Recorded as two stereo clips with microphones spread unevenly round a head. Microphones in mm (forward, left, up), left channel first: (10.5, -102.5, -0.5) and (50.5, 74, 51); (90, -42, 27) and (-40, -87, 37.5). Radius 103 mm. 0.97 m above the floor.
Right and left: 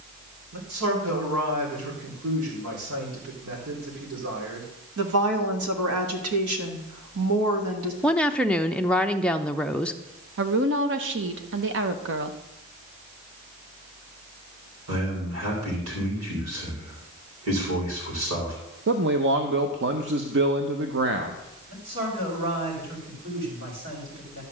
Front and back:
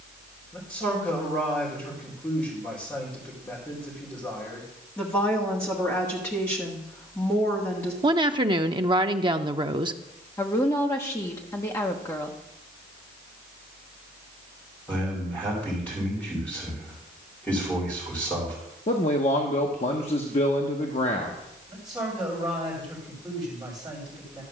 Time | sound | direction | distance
0.5 | a man speaking | 100° left | 4 m
5.0 | a woman speaking | 95° left | 1.7 m
8.0 | a woman speaking | 145° right | 0.6 m
10.4 | a woman speaking | 80° left | 1.2 m
14.9 | a man speaking | 100° left | 4 m
18.9 | a man speaking | 55° left | 0.9 m
21.7 | a man speaking | 115° left | 4.5 m